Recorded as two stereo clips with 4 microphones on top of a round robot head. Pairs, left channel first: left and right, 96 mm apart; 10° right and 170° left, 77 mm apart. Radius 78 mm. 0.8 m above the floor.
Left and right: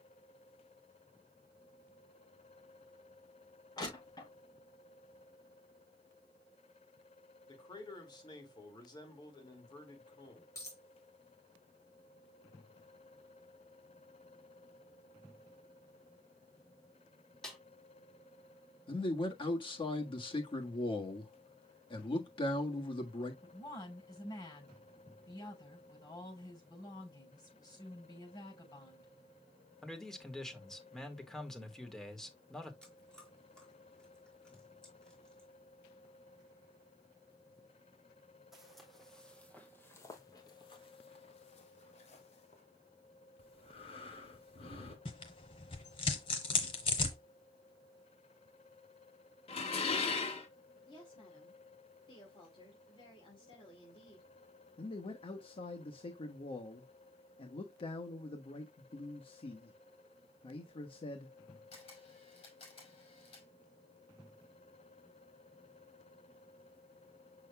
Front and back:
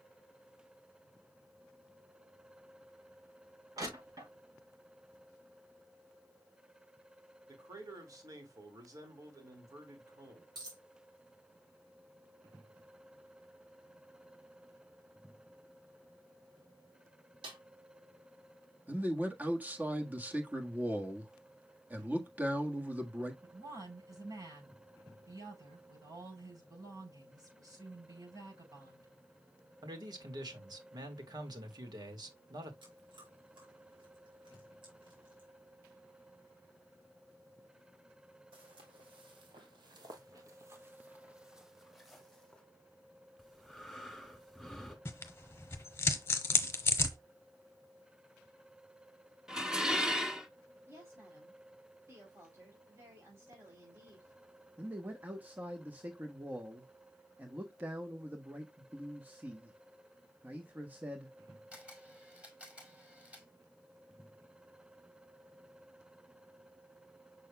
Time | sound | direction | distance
3.8 | crushing | 135° left | 5.5 m
7.5 | a man speaking | 130° left | 2 m
10.6 | a dropped coin | 145° left | 3.5 m
17.4 | a snare drum | 175° left | 3.5 m
18.9 | a man speaking | 105° left | 1.6 m
23.4 | a woman speaking | 135° left | 6 m
29.8 | a man speaking | 175° left | 1.9 m
32.8 | chewing | 170° left | 5 m
38.5 | footsteps | 175° right | 2.5 m
43.4 | breathing | 85° left | 4.5 m
45.0 | tearing paper | 45° left | 1.0 m
49.5 | dishes clattering | 90° left | 1.3 m
50.9 | a woman speaking | 120° left | 4.5 m
54.8 | a man speaking | 105° left | 1.0 m
61.7 | a camera shutter | 90° left | 4.5 m